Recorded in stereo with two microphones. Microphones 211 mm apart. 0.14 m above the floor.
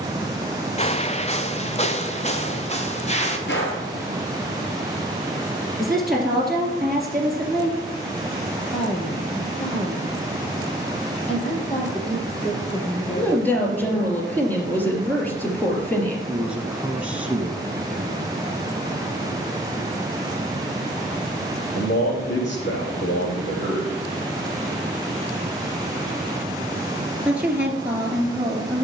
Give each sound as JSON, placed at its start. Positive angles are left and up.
{"t": 0.8, "sound": "footsteps", "side_deg": 30, "distance_m": 0.8}
{"t": 3.5, "sound": "a gunshot", "side_deg": 60, "distance_m": 3.0}
{"t": 5.8, "sound": "a woman speaking", "side_deg": 0, "distance_m": 2.5}
{"t": 8.7, "sound": "a woman speaking", "side_deg": 25, "distance_m": 4.0}
{"t": 13.2, "sound": "a woman speaking", "side_deg": 10, "distance_m": 3.0}
{"t": 16.3, "sound": "a man speaking", "side_deg": -5, "distance_m": 1.0}
{"t": 21.8, "sound": "a man speaking", "side_deg": 45, "distance_m": 5.0}
{"t": 27.2, "sound": "a woman speaking", "side_deg": -5, "distance_m": 2.0}